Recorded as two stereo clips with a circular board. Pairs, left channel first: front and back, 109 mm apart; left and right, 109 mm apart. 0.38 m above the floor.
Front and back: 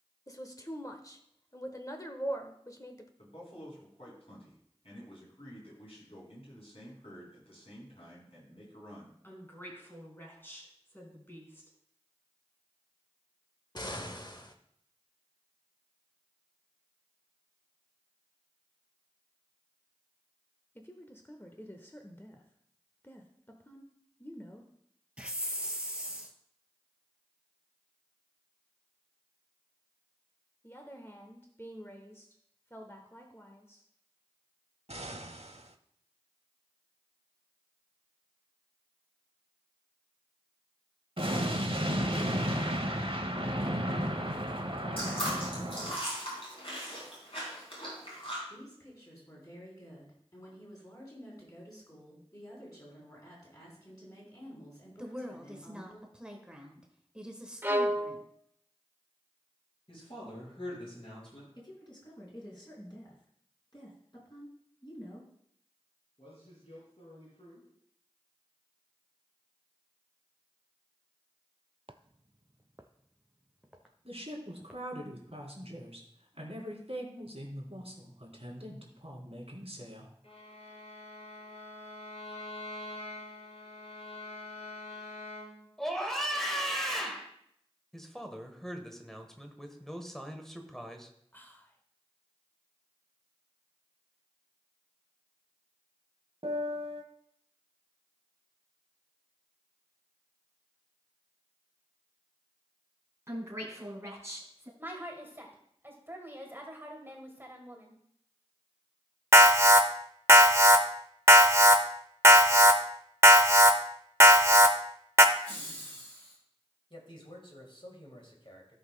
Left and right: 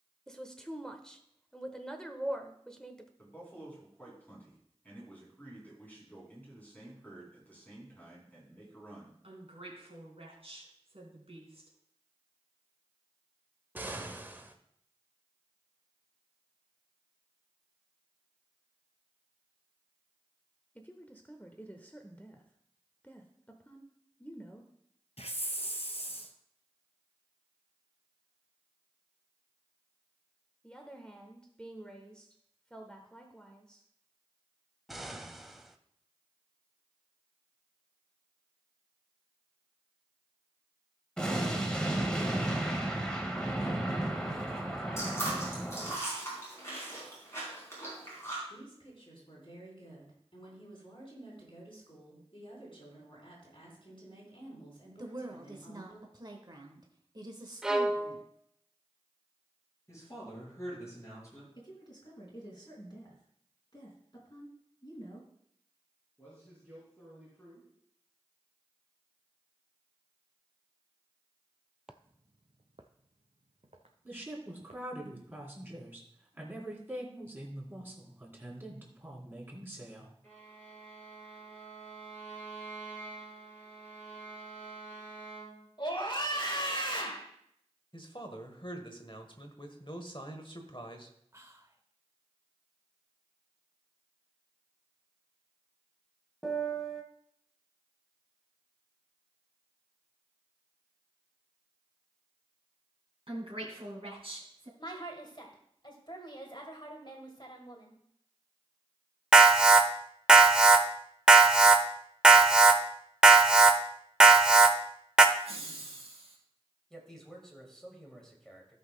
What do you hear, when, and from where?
0.3 s a woman speaking: 10° left, 1.0 m
3.2 s a man speaking: 20° left, 4.5 m
9.2 s a woman speaking: 70° right, 3.5 m
13.8 s an explosion: 25° right, 0.7 m
20.8 s a woman speaking: 40° left, 0.8 m
25.2 s a hiss: 100° left, 1.1 m
30.6 s a woman speaking: 20° left, 1.0 m
34.9 s an explosion: 175° right, 0.6 m
41.2 s an explosion: 175° left, 1.3 m
45.0 s chewing: 30° left, 4.5 m
48.5 s a woman speaking: 55° left, 4.5 m
55.0 s a woman speaking: 105° right, 1.0 m
57.6 s a violin: 160° right, 0.6 m
59.9 s a man speaking: 30° left, 6 m
61.5 s a woman speaking: 45° left, 3.5 m
66.2 s a man speaking: 15° left, 4 m
71.9 s footsteps: 170° right, 0.6 m; by 74.8 s 90° right, 2.5 m
74.0 s a woman speaking: 160° right, 3 m
80.2 s a violin: 20° left, 4.5 m
85.8 s a scream: 85° left, 1.7 m
87.9 s a man speaking: 85° left, 1.3 m
91.3 s whispering: 55° right, 0.9 m
96.4 s a piano: straight behind, 1.1 m
103.3 s a woman speaking: 115° right, 3 m
104.8 s a woman speaking: 115° left, 2.0 m
109.3 s an alarm: 160° right, 0.9 m
115.3 s laughter: 80° right, 3.5 m
116.9 s a man speaking: 10° left, 2 m